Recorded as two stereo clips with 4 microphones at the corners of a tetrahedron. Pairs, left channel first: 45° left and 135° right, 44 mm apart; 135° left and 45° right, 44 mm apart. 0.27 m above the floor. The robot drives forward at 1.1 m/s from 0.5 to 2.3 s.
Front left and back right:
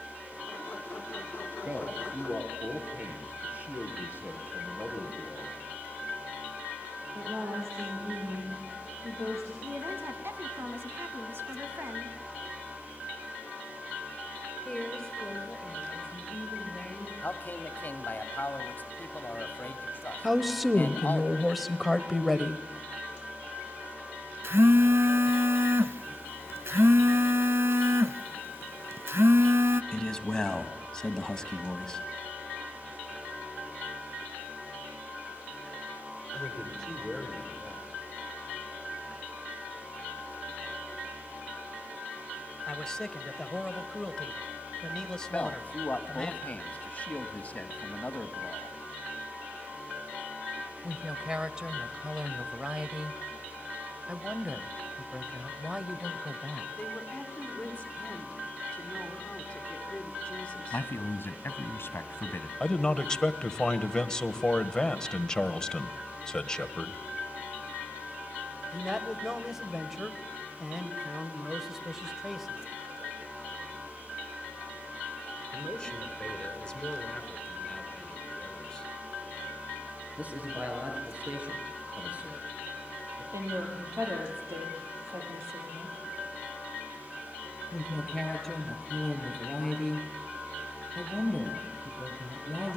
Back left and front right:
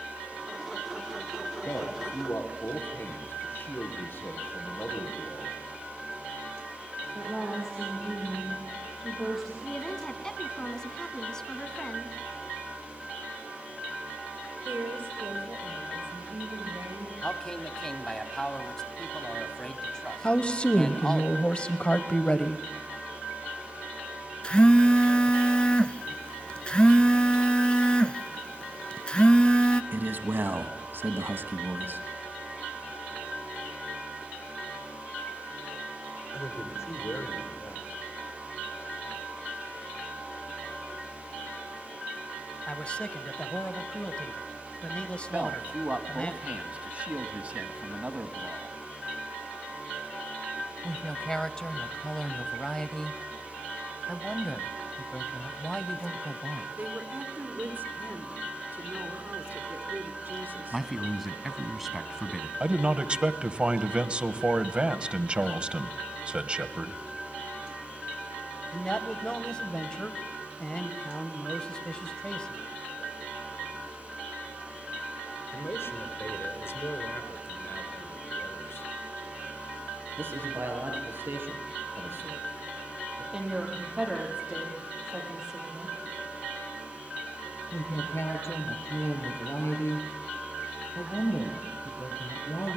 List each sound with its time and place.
1.6 s a man speaking: 170° left, 5.5 m
7.2 s a woman speaking: 130° right, 7 m
9.6 s a woman speaking: 150° right, 2.5 m
14.7 s a woman speaking: 35° right, 5.5 m
17.2 s a man speaking: 70° left, 1.5 m
20.2 s a woman speaking: 140° left, 1.0 m
24.4 s a phone buzzing: 160° right, 0.5 m
29.9 s a man speaking: 25° right, 1.7 m
36.3 s a man speaking: 145° left, 10 m
42.7 s a man speaking: 105° left, 1.0 m
45.3 s a man speaking: 5° left, 1.4 m
50.8 s a woman speaking: 175° right, 0.9 m
56.8 s a woman speaking: 15° right, 2.5 m
60.7 s a man speaking: 40° left, 1.6 m
62.6 s a man speaking: 10° right, 1.1 m
68.7 s a man speaking: 155° left, 1.5 m
75.5 s a man speaking: 125° left, 3 m
80.2 s a man speaking: 75° right, 6 m
83.3 s a woman speaking: 115° right, 7 m
87.7 s a woman speaking: 130° left, 9 m